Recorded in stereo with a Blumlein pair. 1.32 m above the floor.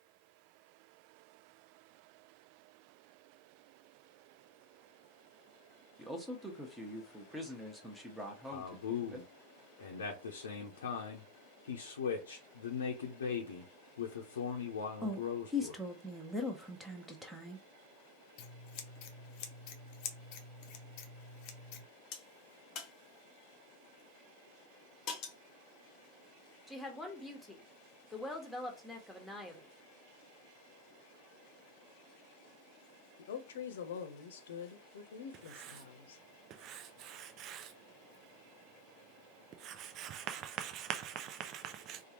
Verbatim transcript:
He also took a few youthful prisoners whom she brought home to David. And at the same time, he switched the naked baby with a thorny wild oh, rosewood. He's told me a little from time to time. She had one beauty, the well-developed neck of a Niobe. The oak trees alone stood with leafless boughs.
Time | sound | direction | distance
6.0 | a man speaking | 10° right | 1.0 m
8.5 | a man speaking | 65° left | 0.7 m
15.0 | a woman speaking | straight ahead | 0.7 m
18.4 | scissors | 45° left | 0.7 m
22.1 | a crack | 35° left | 0.9 m
26.7 | a woman speaking | 5° left | 1.1 m
33.2 | a woman speaking | 60° left | 0.8 m
35.3 | writing | 35° right | 0.5 m